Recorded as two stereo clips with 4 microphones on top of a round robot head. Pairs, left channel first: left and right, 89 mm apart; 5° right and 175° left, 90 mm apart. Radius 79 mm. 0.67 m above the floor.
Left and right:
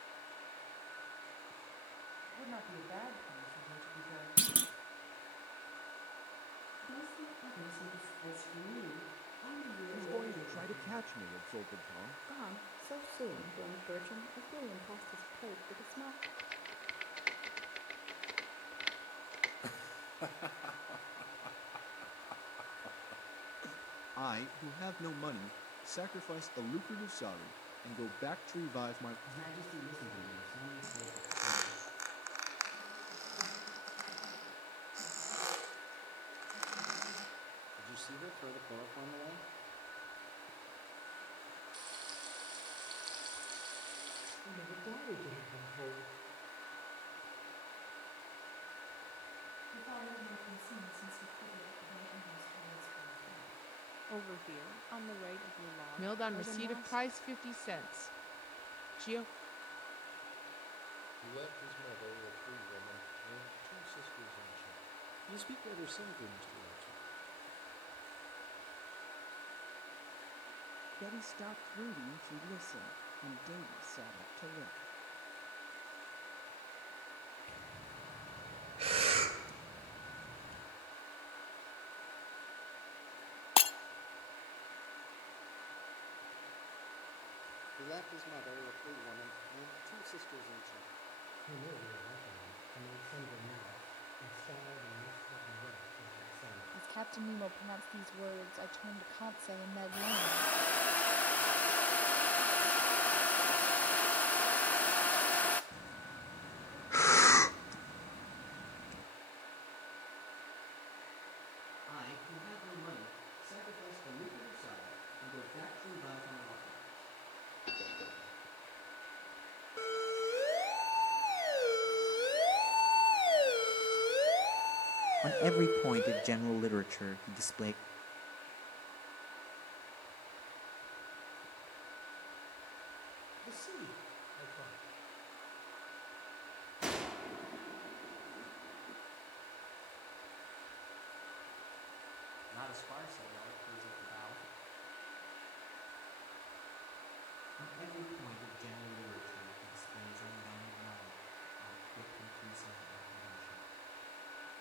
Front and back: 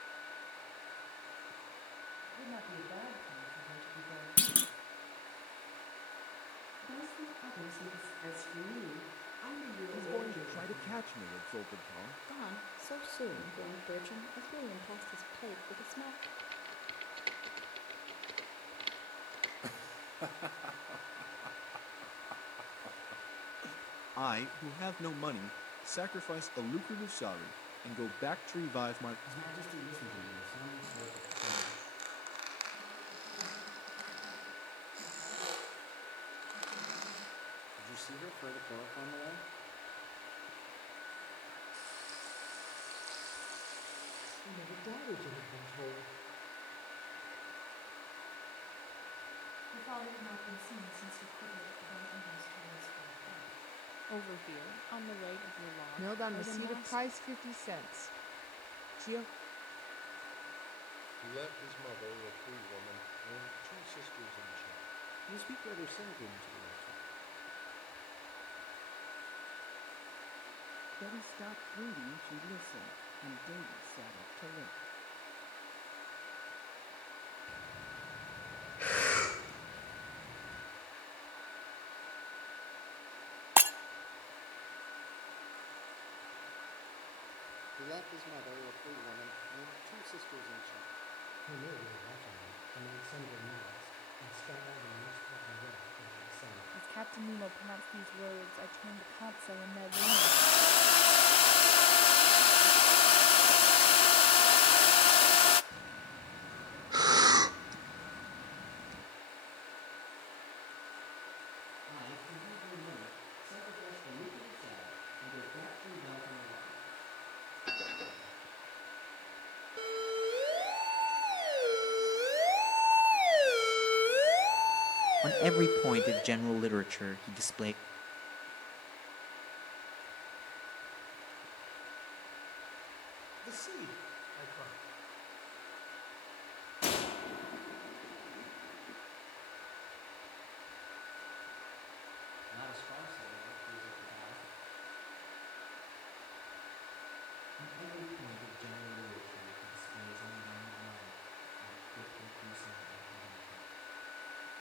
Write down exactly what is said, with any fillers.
Would not be a bad thing for her to be very good. Best for others is as for me. He's going to try to catch me, exulted Tom. Gone so soon, groaned Bertram, as William tossed his plate with a smile. I, who have no money, sacrifice a lucrative salary and go back to revive my... Majesty, listen to me. Did you see her throw the chloroform away? I never doubted you had been told. Your father had not been seen since he quitted about almost two years ago. Over here, on the right of your lawn. Mailed on receipt of price fifty cents. Gio. He left his mother, a free woman, and two sisters and a child. You speak rather sanguine to me. Betty stopped reading to listen, and Davy sat up to look. He left his mother, a free woman, and two sisters and a child. He knew he was watching them, and made sundry nods, and styled and used to be ready for what he said. As Captain Nemo pronounced these words, I turned to Conseil and Ned Land. On every point of general literature, he displayed the sea, I cried. Not as far as I like, please, at the bow. On every point of general literature, he displays only one line, not quick, conclusive,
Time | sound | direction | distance
2.3 | a woman speaking | 150° right | 5.5 m
4.4 | a clunk | 50° right | 0.7 m
6.8 | a woman speaking | 115° left | 9 m
8.2 | a woman speaking | 90° left | 8.5 m
9.9 | a man speaking | 55° right | 0.6 m
12.3 | a woman speaking | 20° right | 2.5 m
16.2 | typing on a keyboard | 165° right | 1.8 m
19.6 | laughter | 135° left | 1.6 m
24.2 | a man speaking | 50° left | 0.7 m
29.3 | a man speaking | 5° left | 6.5 m
30.8 | a squeak | 145° right | 3 m
37.8 | a man speaking | 55° right | 1.6 m
41.7 | frying | 120° right | 5.5 m
44.5 | a woman speaking | 15° left | 2.5 m
49.7 | a woman speaking | 75° left | 7 m
54.1 | a woman speaking | 10° right | 1.0 m
56.0 | a woman speaking | 165° left | 0.6 m
61.2 | a man speaking | 75° left | 2.5 m
65.3 | a man speaking | 80° right | 1.7 m
71.0 | a woman speaking | 130° right | 0.9 m
77.5 | breathing | 80° right | 3 m
83.6 | breaking glass | 105° left | 0.6 m
87.8 | a man speaking | 140° left | 2.0 m
91.5 | a man speaking | 20° left | 3 m
96.7 | a woman speaking | 125° right | 1.1 m
99.9 | a drill | 15° left | 0.6 m
105.7 | breathing | 145° left | 0.8 m
111.9 | a man speaking | straight behind | 7.5 m
117.7 | a bell | 90° left | 1.4 m
119.8 | a siren | 150° left | 4 m
125.2 | a man speaking | 95° left | 0.8 m
133.4 | a man speaking | 45° left | 3.5 m
136.8 | a gunshot | 5° right | 0.9 m
142.5 | a man speaking | 145° right | 5.5 m
147.6 | a man speaking | 150° left | 9 m